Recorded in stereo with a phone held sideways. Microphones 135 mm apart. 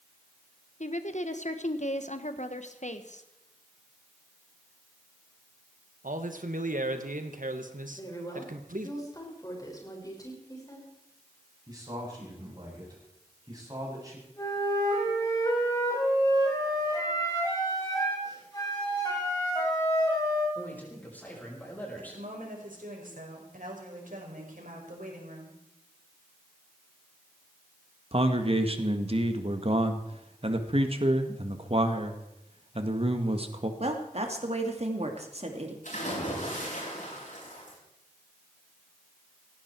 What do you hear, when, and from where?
0.8 s a woman speaking: 60° left (ahead or behind), 1.5 m
6.0 s a man speaking: 80° right, 2.0 m
7.9 s a woman speaking: 25° left (ahead or behind), 6 m
11.7 s a man speaking: 30° right (ahead or behind), 8 m
14.4 s a flute: 25° left (ahead or behind), 8.5 m
20.6 s a man speaking: 15° left (ahead or behind), 6 m
22.0 s a woman speaking: 80° right, 5 m
28.1 s a man speaking: 45° right (ahead or behind), 1.8 m
33.8 s a woman speaking: 50° right (ahead or behind), 2.5 m
35.9 s a splash: 70° left (ahead or behind), 9 m